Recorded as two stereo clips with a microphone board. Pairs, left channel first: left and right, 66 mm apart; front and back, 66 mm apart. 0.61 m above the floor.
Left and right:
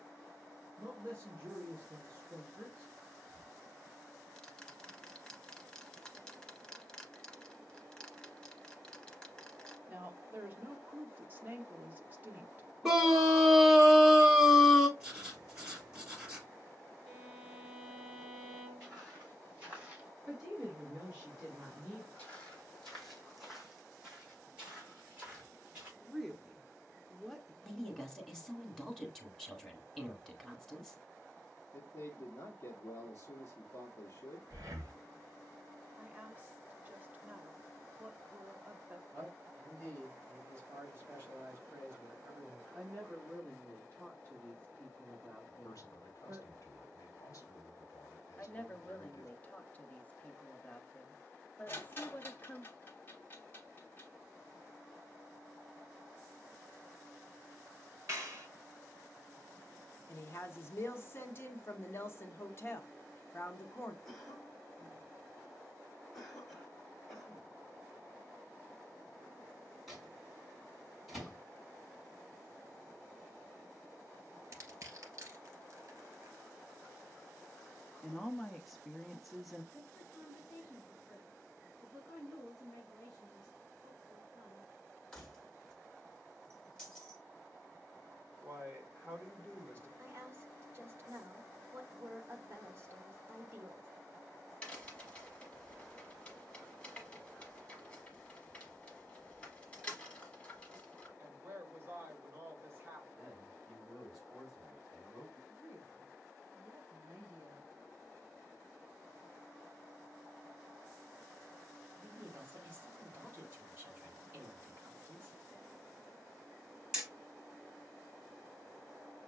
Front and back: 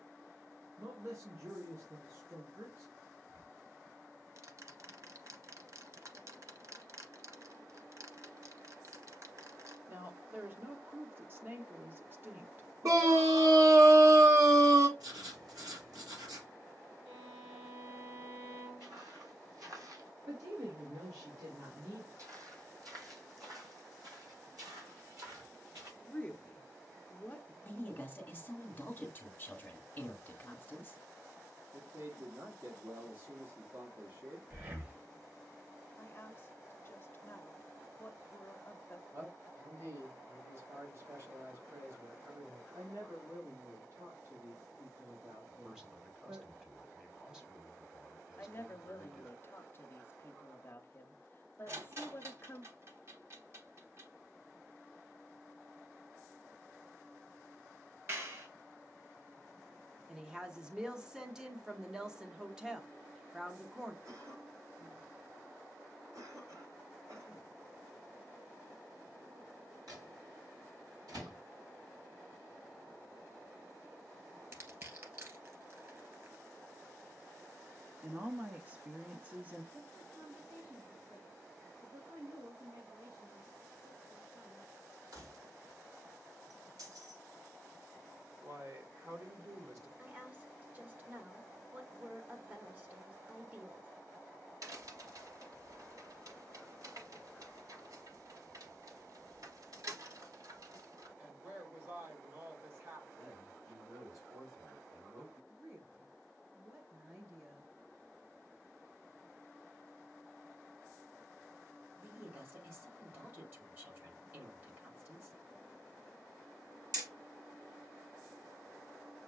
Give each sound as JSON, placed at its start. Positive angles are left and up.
{"t": 0.8, "sound": "a man speaking", "azimuth_deg": -135, "distance_m": 2.5}
{"t": 3.3, "sound": "ticking", "azimuth_deg": 165, "distance_m": 0.6}
{"t": 9.9, "sound": "a woman speaking", "azimuth_deg": -135, "distance_m": 0.8}
{"t": 12.8, "sound": "a scream", "azimuth_deg": -170, "distance_m": 1.5}
{"t": 15.0, "sound": "writing", "azimuth_deg": -165, "distance_m": 2.5}
{"t": 17.1, "sound": "a violin", "azimuth_deg": -160, "distance_m": 4.0}
{"t": 18.8, "sound": "footsteps", "azimuth_deg": -160, "distance_m": 3.5}
{"t": 20.3, "sound": "a woman speaking", "azimuth_deg": -165, "distance_m": 2.5}
{"t": 22.2, "sound": "footsteps", "azimuth_deg": 155, "distance_m": 1.5}
{"t": 26.0, "sound": "a woman speaking", "azimuth_deg": 0, "distance_m": 0.8}
{"t": 27.6, "sound": "a woman speaking", "azimuth_deg": 10, "distance_m": 1.3}
{"t": 31.7, "sound": "a man speaking", "azimuth_deg": 135, "distance_m": 1.0}
{"t": 34.5, "sound": "breathing", "azimuth_deg": -125, "distance_m": 1.4}
{"t": 36.0, "sound": "a woman speaking", "azimuth_deg": -35, "distance_m": 0.7}
{"t": 39.1, "sound": "a man speaking", "azimuth_deg": -140, "distance_m": 4.0}
{"t": 42.7, "sound": "a woman speaking", "azimuth_deg": -135, "distance_m": 4.0}
{"t": 45.5, "sound": "a man speaking", "azimuth_deg": 100, "distance_m": 1.4}
{"t": 48.4, "sound": "a woman speaking", "azimuth_deg": 35, "distance_m": 0.7}
{"t": 51.7, "sound": "a rattle", "azimuth_deg": 140, "distance_m": 1.0}
{"t": 58.1, "sound": "a clap", "azimuth_deg": -130, "distance_m": 2.0}
{"t": 60.1, "sound": "a woman speaking", "azimuth_deg": 110, "distance_m": 0.8}
{"t": 64.0, "sound": "a cough", "azimuth_deg": 175, "distance_m": 2.0}
{"t": 69.9, "sound": "a microwave", "azimuth_deg": -175, "distance_m": 2.5}
{"t": 74.5, "sound": "crushing", "azimuth_deg": -135, "distance_m": 1.7}
{"t": 78.0, "sound": "a woman speaking", "azimuth_deg": 180, "distance_m": 0.6}
{"t": 79.7, "sound": "a woman speaking", "azimuth_deg": -160, "distance_m": 3.0}
{"t": 85.1, "sound": "keys jangling", "azimuth_deg": 170, "distance_m": 1.6}
{"t": 88.4, "sound": "a man speaking", "azimuth_deg": -150, "distance_m": 1.7}
{"t": 90.0, "sound": "a woman speaking", "azimuth_deg": -125, "distance_m": 1.0}
{"t": 94.6, "sound": "a crack", "azimuth_deg": 160, "distance_m": 1.3}
{"t": 101.2, "sound": "a woman speaking", "azimuth_deg": -135, "distance_m": 1.5}
{"t": 103.2, "sound": "a man speaking", "azimuth_deg": -170, "distance_m": 2.5}
{"t": 105.5, "sound": "a woman speaking", "azimuth_deg": -135, "distance_m": 1.6}
{"t": 112.0, "sound": "a woman speaking", "azimuth_deg": -135, "distance_m": 1.7}
{"t": 116.9, "sound": "hammering", "azimuth_deg": -165, "distance_m": 2.5}